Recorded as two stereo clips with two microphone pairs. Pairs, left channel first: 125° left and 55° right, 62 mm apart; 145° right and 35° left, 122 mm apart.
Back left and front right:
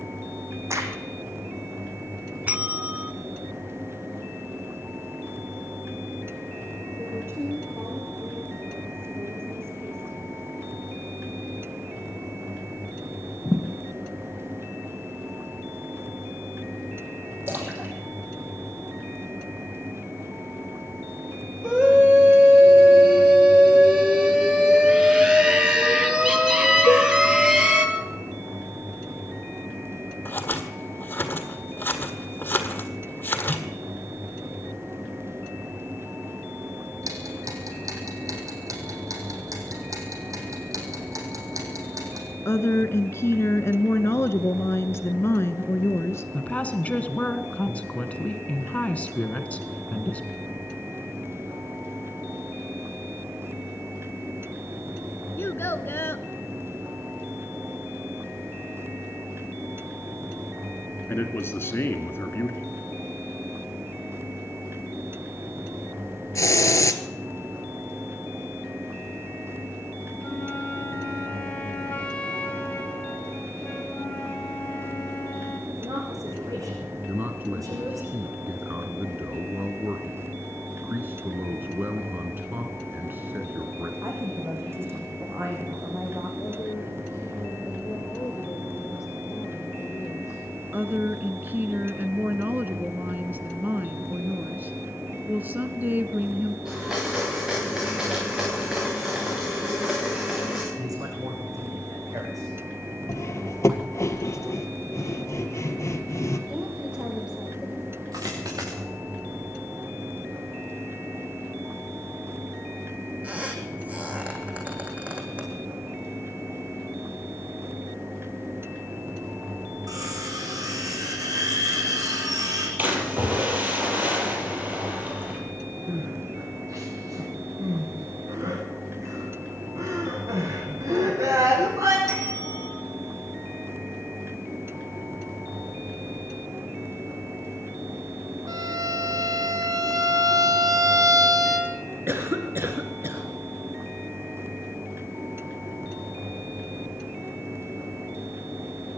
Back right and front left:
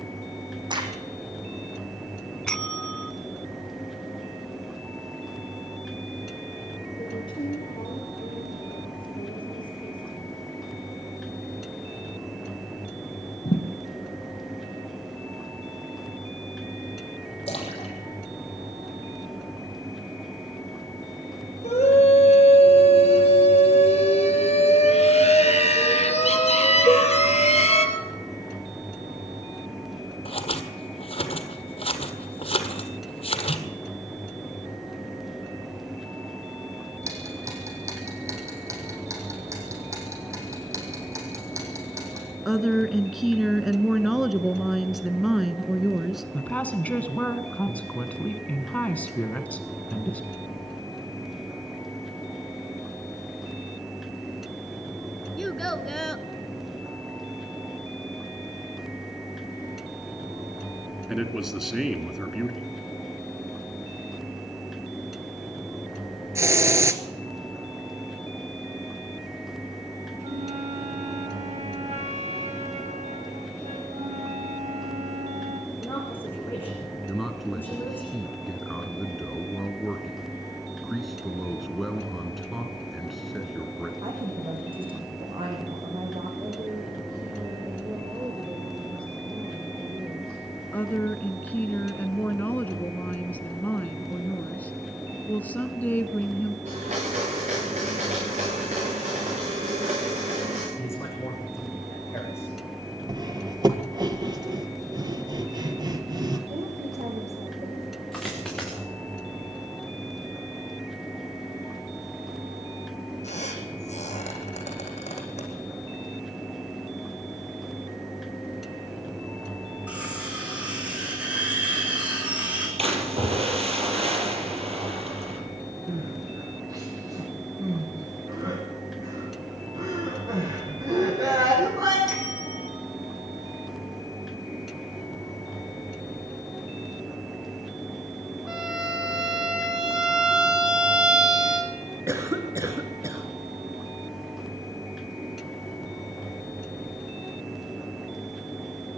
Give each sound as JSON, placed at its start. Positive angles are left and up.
{"t": 0.7, "sound": "a crack", "azimuth_deg": -15, "distance_m": 2.5}
{"t": 2.5, "sound": "a bell", "azimuth_deg": -75, "distance_m": 0.7}
{"t": 7.0, "sound": "a woman speaking", "azimuth_deg": -100, "distance_m": 4.0}
{"t": 13.4, "sound": "a thud", "azimuth_deg": -145, "distance_m": 3.0}
{"t": 17.5, "sound": "a splash", "azimuth_deg": -110, "distance_m": 5.0}
{"t": 21.6, "sound": "a scream", "azimuth_deg": -130, "distance_m": 3.5}
{"t": 26.9, "sound": "a cowbell", "azimuth_deg": 125, "distance_m": 1.9}
{"t": 30.2, "sound": "scissors", "azimuth_deg": 180, "distance_m": 1.8}
{"t": 37.0, "sound": "ticking", "azimuth_deg": -30, "distance_m": 4.5}
{"t": 42.5, "sound": "a woman speaking", "azimuth_deg": 125, "distance_m": 1.4}
{"t": 46.3, "sound": "a woman speaking", "azimuth_deg": 155, "distance_m": 1.5}
{"t": 55.4, "sound": "a child speaking", "azimuth_deg": 135, "distance_m": 0.7}
{"t": 61.1, "sound": "a man speaking", "azimuth_deg": 120, "distance_m": 2.0}
{"t": 66.3, "sound": "a hiss", "azimuth_deg": 100, "distance_m": 1.3}
{"t": 70.2, "sound": "a flute", "azimuth_deg": 55, "distance_m": 5.0}
{"t": 75.7, "sound": "a woman speaking", "azimuth_deg": -70, "distance_m": 9.0}
{"t": 77.1, "sound": "a man speaking", "azimuth_deg": -60, "distance_m": 1.3}
{"t": 84.0, "sound": "a woman speaking", "azimuth_deg": -10, "distance_m": 6.5}
{"t": 86.4, "sound": "a woman speaking", "azimuth_deg": 90, "distance_m": 3.5}
{"t": 90.7, "sound": "a woman speaking", "azimuth_deg": -80, "distance_m": 1.3}
{"t": 96.7, "sound": "a blender", "azimuth_deg": 20, "distance_m": 9.5}
{"t": 100.8, "sound": "a man speaking", "azimuth_deg": -75, "distance_m": 10.0}
{"t": 103.1, "sound": "cutlery clinking", "azimuth_deg": 90, "distance_m": 1.7}
{"t": 106.5, "sound": "a woman speaking", "azimuth_deg": 20, "distance_m": 7.0}
{"t": 108.1, "sound": "a dropped coin", "azimuth_deg": -60, "distance_m": 7.0}
{"t": 113.2, "sound": "a squeak", "azimuth_deg": -125, "distance_m": 4.0}
{"t": 119.9, "sound": "cutlery clinking", "azimuth_deg": -45, "distance_m": 5.5}
{"t": 122.8, "sound": "a splash", "azimuth_deg": 5, "distance_m": 4.5}
{"t": 125.9, "sound": "crying", "azimuth_deg": -25, "distance_m": 9.0}
{"t": 132.1, "sound": "a bell", "azimuth_deg": -85, "distance_m": 6.5}
{"t": 138.5, "sound": "a violin", "azimuth_deg": -50, "distance_m": 2.5}
{"t": 142.1, "sound": "a cough", "azimuth_deg": -25, "distance_m": 2.0}